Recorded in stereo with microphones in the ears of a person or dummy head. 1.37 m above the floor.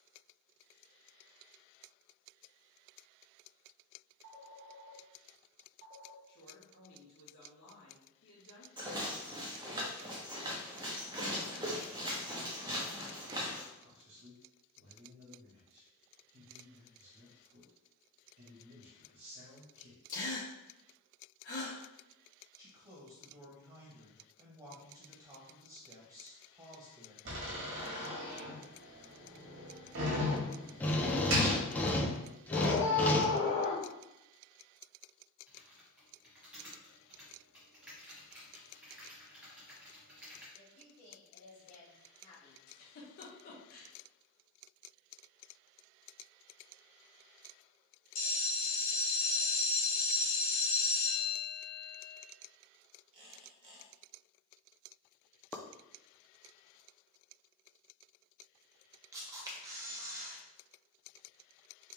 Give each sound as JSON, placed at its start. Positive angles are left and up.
{"t": 4.2, "sound": "a phone ringing", "side_deg": -50, "distance_m": 1.2}
{"t": 6.3, "sound": "a woman speaking", "side_deg": 75, "distance_m": 1.8}
{"t": 8.8, "sound": "a rattle", "side_deg": -20, "distance_m": 1.0}
{"t": 13.8, "sound": "a man speaking", "side_deg": -65, "distance_m": 1.6}
{"t": 20.1, "sound": "a gasp", "side_deg": 60, "distance_m": 2.5}
{"t": 22.6, "sound": "a man speaking", "side_deg": -20, "distance_m": 1.4}
{"t": 27.2, "sound": "a door slam", "side_deg": -65, "distance_m": 1.7}
{"t": 30.8, "sound": "a drill", "side_deg": 10, "distance_m": 0.7}
{"t": 32.5, "sound": "a scream", "side_deg": 65, "distance_m": 2.0}
{"t": 35.5, "sound": "typing on a keyboard", "side_deg": -5, "distance_m": 1.3}
{"t": 40.5, "sound": "a woman speaking", "side_deg": 50, "distance_m": 2.5}
{"t": 42.7, "sound": "a giggle", "side_deg": 50, "distance_m": 1.2}
{"t": 48.1, "sound": "a bell", "side_deg": 40, "distance_m": 1.3}
{"t": 53.1, "sound": "a squeak", "side_deg": -25, "distance_m": 1.2}
{"t": 55.5, "sound": "a pop", "side_deg": 10, "distance_m": 0.5}
{"t": 59.1, "sound": "a camera shutter", "side_deg": -20, "distance_m": 1.1}